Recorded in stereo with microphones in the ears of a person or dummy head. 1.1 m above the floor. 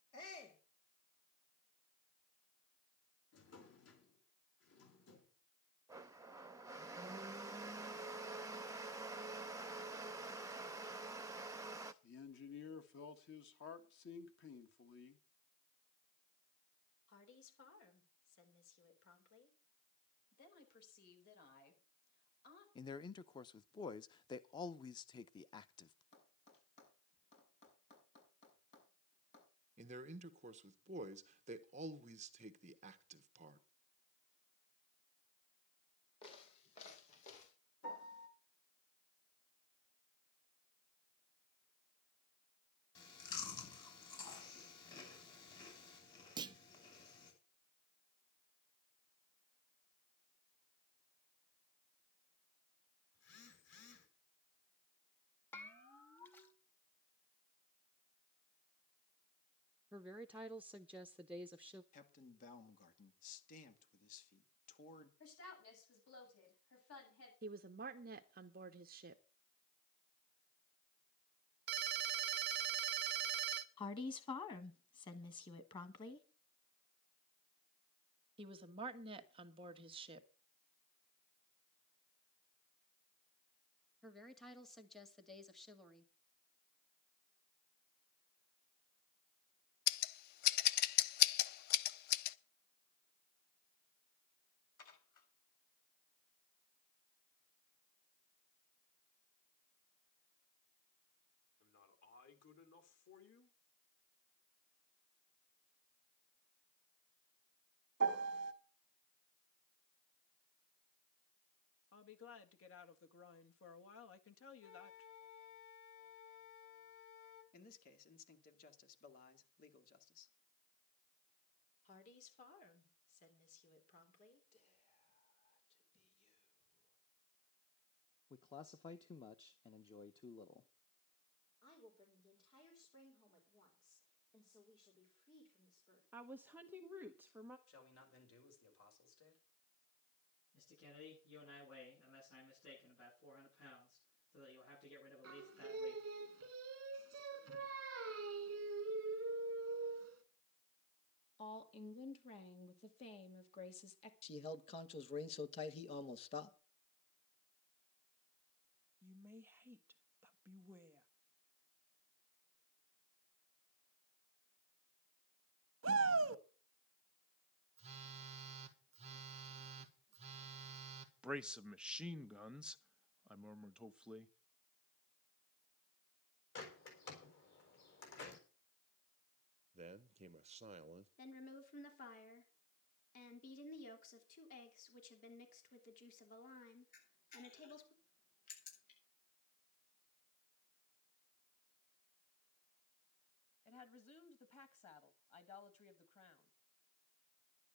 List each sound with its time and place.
0.1 s a shout: 30° left (ahead or behind), 3 m
3.3 s a drawer: 70° left (ahead or behind), 4 m
5.9 s a blender: 20° right (ahead or behind), 0.6 m
12.0 s a man speaking: 60° left (ahead or behind), 1.8 m
17.1 s a woman speaking: 80° left, 3.5 m
20.3 s a woman speaking: 60° left (ahead or behind), 4 m
22.8 s a man speaking: 20° left (ahead or behind), 0.6 m
26.1 s tapping: 45° left (ahead or behind), 6.5 m
29.8 s a man speaking: 40° right (ahead or behind), 1.2 m
36.2 s footsteps: 30° left (ahead or behind), 3.5 m; by 37.5 s 55° left (ahead or behind), 3.5 m
37.8 s a piano: 75° left (ahead or behind), 3.5 m
43.0 s chewing: 25° left (ahead or behind), 6.5 m
46.4 s a clunk: 25° right (ahead or behind), 0.7 m
53.1 s a phone buzzing: 60° left (ahead or behind), 3 m
55.5 s a bell: 15° left (ahead or behind), 1.7 m
59.9 s a woman speaking: 10° right (ahead or behind), 0.5 m
61.9 s a man speaking: 50° left (ahead or behind), 2 m
65.2 s a woman speaking: 85° left, 8.5 m
67.4 s a woman speaking: 50° right (ahead or behind), 0.7 m
71.7 s a ringtone: 55° right (ahead or behind), 1.1 m
73.8 s a woman speaking: 20° left (ahead or behind), 1.3 m
78.4 s a woman speaking: 30° right (ahead or behind), 1.4 m
84.0 s a woman speaking: 5° left (ahead or behind), 1.9 m
89.9 s scissors: 60° left (ahead or behind), 0.9 m
94.8 s dishes clattering: 45° left (ahead or behind), 2.5 m
101.6 s a man speaking: 60° left (ahead or behind), 2.5 m
108.0 s a piano: 65° right (ahead or behind), 1.8 m
111.9 s a woman speaking: 75° left (ahead or behind), 1.7 m
114.6 s a flute: 75° left (ahead or behind), 2.5 m
117.5 s a man speaking: 50° left (ahead or behind), 2.0 m
121.8 s a woman speaking: 45° left (ahead or behind), 3.5 m
124.5 s whispering: 40° left (ahead or behind), 5 m
128.3 s a man speaking: 25° left (ahead or behind), 0.6 m
131.6 s a woman speaking: 25° left (ahead or behind), 4 m
136.1 s a woman speaking: 10° right (ahead or behind), 0.9 m
137.7 s a man speaking: 85° left, 5 m
140.5 s a man speaking: 80° left, 9 m
145.2 s singing: 75° right (ahead or behind), 1.4 m
151.4 s a woman speaking: 35° left (ahead or behind), 2.5 m
154.2 s a man speaking: 35° left (ahead or behind), 1.2 m
159.0 s a woman speaking: 10° right (ahead or behind), 1.3 m
165.8 s a shout: 75° right (ahead or behind), 1.1 m
167.8 s a phone buzzing: 35° right (ahead or behind), 1.2 m
171.2 s a man speaking: 5° right (ahead or behind), 0.6 m
176.6 s a bird: 65° left (ahead or behind), 5 m
179.7 s a man speaking: 35° right (ahead or behind), 0.7 m
181.2 s a woman speaking: 55° left (ahead or behind), 3 m
186.9 s a camera shutter: 50° left (ahead or behind), 8 m
193.7 s a woman speaking: 35° left (ahead or behind), 1.7 m